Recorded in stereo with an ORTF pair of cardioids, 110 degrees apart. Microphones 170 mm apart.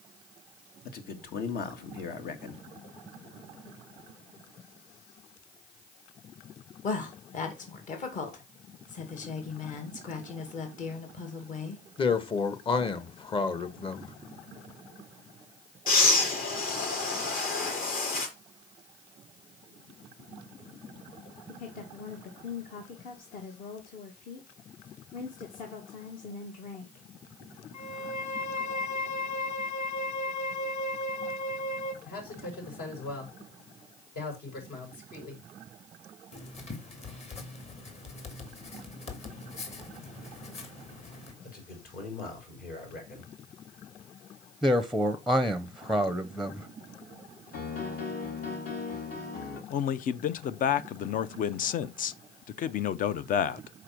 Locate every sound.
0.8 s a man speaking: 70° left, 1.7 m
6.8 s a woman speaking: 50° left, 2 m
12.0 s a man speaking: 35° left, 1.2 m
15.9 s breathing: 60° left, 5 m
21.5 s a woman speaking: 55° left, 1.9 m
27.7 s a violin: 50° left, 1.4 m
32.0 s a man speaking: 70° left, 6 m
36.3 s writing: 40° left, 2.5 m
41.4 s a man speaking: 60° left, 5.5 m
44.6 s a man speaking: straight ahead, 0.7 m
47.5 s a piano: 60° left, 2.5 m
49.7 s a man speaking: 55° left, 0.7 m